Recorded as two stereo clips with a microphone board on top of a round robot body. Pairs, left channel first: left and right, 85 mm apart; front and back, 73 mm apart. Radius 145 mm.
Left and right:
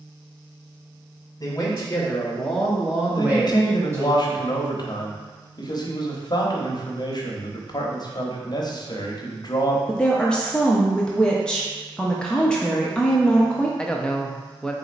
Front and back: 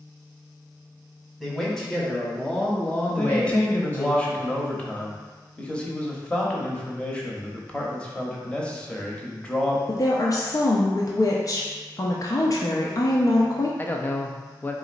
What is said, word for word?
They went together a long, long they way. They detained him in Washington overtime because he was a fount of information the departments found it necessary to draw up. But there are some with which, on the contrary, I am not acquainted. I don't know what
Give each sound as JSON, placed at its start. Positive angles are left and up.
{"t": 1.4, "sound": "a man speaking", "azimuth_deg": 90, "distance_m": 1.4}
{"t": 3.1, "sound": "a man speaking", "azimuth_deg": 75, "distance_m": 0.9}
{"t": 9.9, "sound": "a woman speaking", "azimuth_deg": 15, "distance_m": 0.7}
{"t": 13.8, "sound": "a man speaking", "azimuth_deg": 20, "distance_m": 0.7}